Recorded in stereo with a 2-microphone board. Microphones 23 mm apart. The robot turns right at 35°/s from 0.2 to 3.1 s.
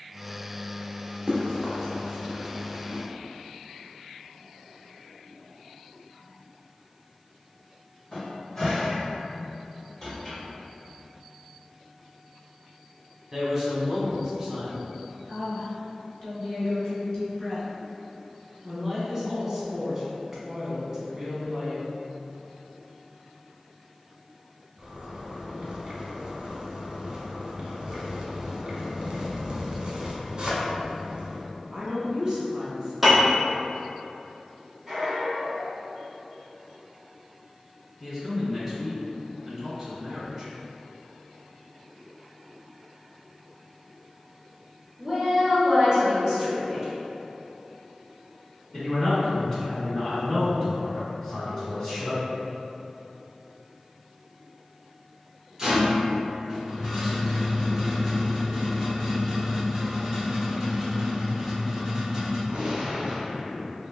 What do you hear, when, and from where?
1.3 s running footsteps: 50° right (ahead or behind), 1.7 m; by 3.0 s 10° right (ahead or behind), 2.5 m
8.1 s a cupboard door: 25° left (ahead or behind), 1.6 m
13.3 s a man speaking: 20° right (ahead or behind), 1.0 m
15.3 s a woman speaking: 25° left (ahead or behind), 1.8 m
18.6 s a woman speaking: 20° right (ahead or behind), 1.2 m
24.8 s a zipper: 40° right (ahead or behind), 0.8 m
31.7 s a woman speaking: 35° right (ahead or behind), 1.4 m
33.0 s a piano: 10° right (ahead or behind), 1.0 m
34.9 s a squeak: 10° right (ahead or behind), 1.7 m
38.0 s a man speaking: 15° right (ahead or behind), 1.7 m
45.0 s a woman speaking: 15° right (ahead or behind), 2.0 m
48.7 s a man speaking: 15° left (ahead or behind), 1.8 m
55.6 s a rattle: 15° right (ahead or behind), 1.3 m
62.5 s a gunshot: 45° right (ahead or behind), 0.8 m